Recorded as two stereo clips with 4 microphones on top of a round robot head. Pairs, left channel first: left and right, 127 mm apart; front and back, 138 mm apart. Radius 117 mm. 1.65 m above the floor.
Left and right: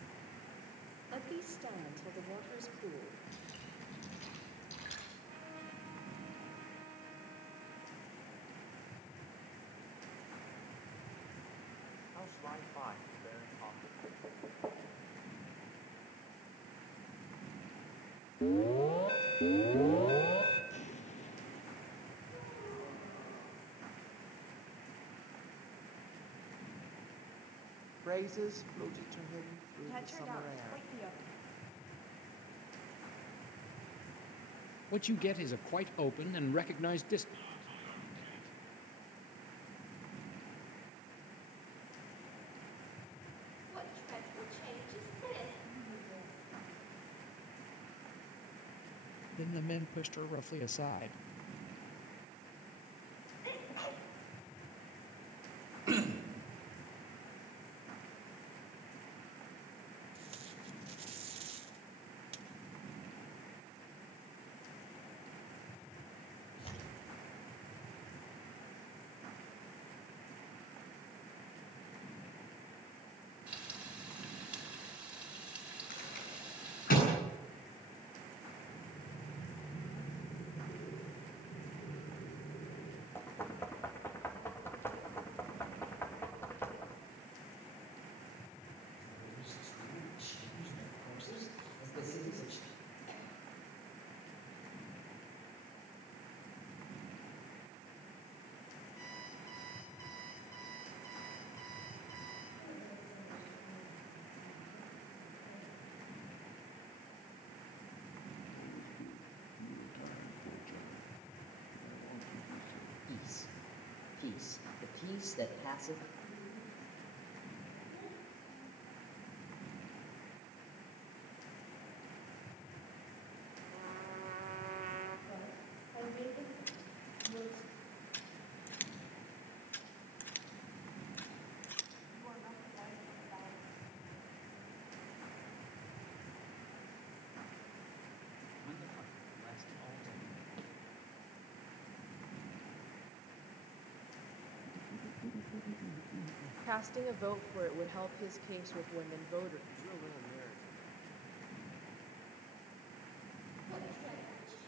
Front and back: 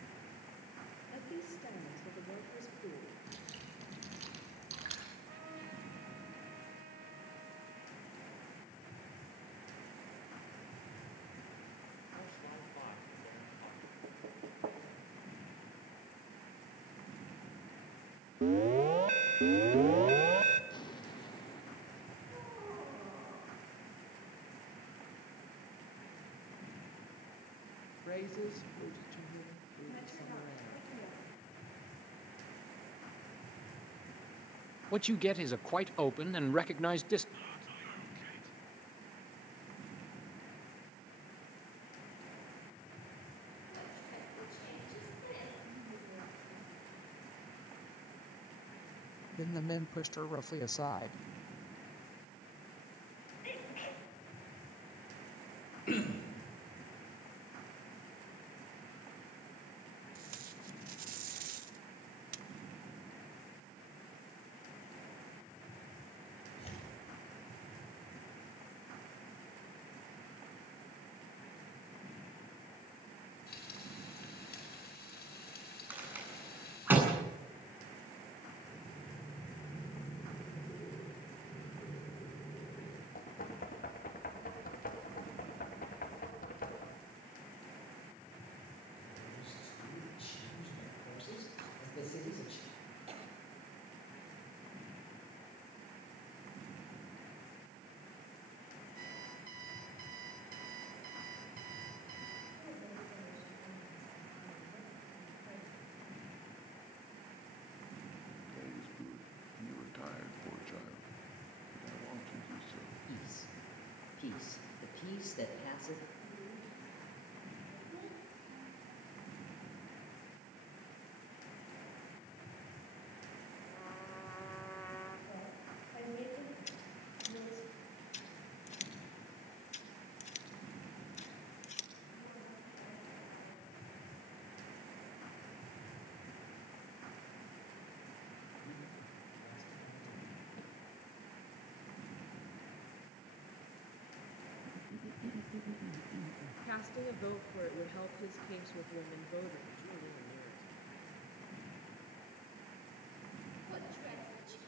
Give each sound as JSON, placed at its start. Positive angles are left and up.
{"t": 1.1, "sound": "a woman speaking", "azimuth_deg": -45, "distance_m": 2.5}
{"t": 3.3, "sound": "dripping", "azimuth_deg": 145, "distance_m": 5.5}
{"t": 5.2, "sound": "a trumpet", "azimuth_deg": -155, "distance_m": 4.0}
{"t": 12.2, "sound": "a man speaking", "azimuth_deg": 20, "distance_m": 2.5}
{"t": 13.8, "sound": "knocking", "azimuth_deg": 180, "distance_m": 1.6}
{"t": 18.4, "sound": "an alarm", "azimuth_deg": 145, "distance_m": 1.2}
{"t": 20.7, "sound": "an explosion", "azimuth_deg": 60, "distance_m": 1.1}
{"t": 22.3, "sound": "a squeak", "azimuth_deg": 110, "distance_m": 5.5}
{"t": 28.1, "sound": "a woman speaking", "azimuth_deg": -25, "distance_m": 1.4}
{"t": 29.8, "sound": "a woman speaking", "azimuth_deg": 0, "distance_m": 2.5}
{"t": 34.9, "sound": "a man speaking", "azimuth_deg": 85, "distance_m": 0.5}
{"t": 37.3, "sound": "whispering", "azimuth_deg": -150, "distance_m": 1.2}
{"t": 43.7, "sound": "a woman speaking", "azimuth_deg": 10, "distance_m": 8.5}
{"t": 45.6, "sound": "a woman speaking", "azimuth_deg": -160, "distance_m": 5.0}
{"t": 49.4, "sound": "a woman speaking", "azimuth_deg": 65, "distance_m": 0.5}
{"t": 53.4, "sound": "a sneeze", "azimuth_deg": 25, "distance_m": 3.0}
{"t": 55.9, "sound": "throat clearing", "azimuth_deg": -35, "distance_m": 1.6}
{"t": 60.1, "sound": "tape being pulled", "azimuth_deg": -145, "distance_m": 0.6}
{"t": 66.6, "sound": "tearing paper", "azimuth_deg": 45, "distance_m": 9.0}
{"t": 73.5, "sound": "frying", "azimuth_deg": -10, "distance_m": 4.5}
{"t": 75.9, "sound": "a rattle", "azimuth_deg": 105, "distance_m": 9.0}
{"t": 78.7, "sound": "breathing", "azimuth_deg": 60, "distance_m": 1.7}
{"t": 83.2, "sound": "knocking", "azimuth_deg": 20, "distance_m": 3.0}
{"t": 89.0, "sound": "a man speaking", "azimuth_deg": 50, "distance_m": 7.5}
{"t": 91.6, "sound": "a drawer", "azimuth_deg": -155, "distance_m": 6.5}
{"t": 93.1, "sound": "a cough", "azimuth_deg": 135, "distance_m": 5.0}
{"t": 99.0, "sound": "an alarm clock", "azimuth_deg": 165, "distance_m": 7.5}
{"t": 102.5, "sound": "a woman speaking", "azimuth_deg": 115, "distance_m": 8.5}
{"t": 108.5, "sound": "a man speaking", "azimuth_deg": 85, "distance_m": 2.5}
{"t": 113.1, "sound": "a man speaking", "azimuth_deg": 25, "distance_m": 3.0}
{"t": 116.2, "sound": "a woman speaking", "azimuth_deg": 80, "distance_m": 8.5}
{"t": 117.9, "sound": "a child speaking", "azimuth_deg": 150, "distance_m": 10.0}
{"t": 123.7, "sound": "a trumpet", "azimuth_deg": -80, "distance_m": 1.2}
{"t": 125.3, "sound": "a woman speaking", "azimuth_deg": 40, "distance_m": 7.5}
{"t": 126.7, "sound": "scissors", "azimuth_deg": 20, "distance_m": 1.0}
{"t": 132.1, "sound": "a woman speaking", "azimuth_deg": -5, "distance_m": 7.5}
{"t": 138.6, "sound": "a man speaking", "azimuth_deg": -10, "distance_m": 4.0}
{"t": 140.6, "sound": "a snare drum", "azimuth_deg": -45, "distance_m": 2.0}
{"t": 144.6, "sound": "a cough", "azimuth_deg": 165, "distance_m": 0.5}
{"t": 146.7, "sound": "a woman speaking", "azimuth_deg": -25, "distance_m": 1.3}
{"t": 149.7, "sound": "a man speaking", "azimuth_deg": 20, "distance_m": 1.5}
{"t": 153.7, "sound": "a woman speaking", "azimuth_deg": -160, "distance_m": 8.0}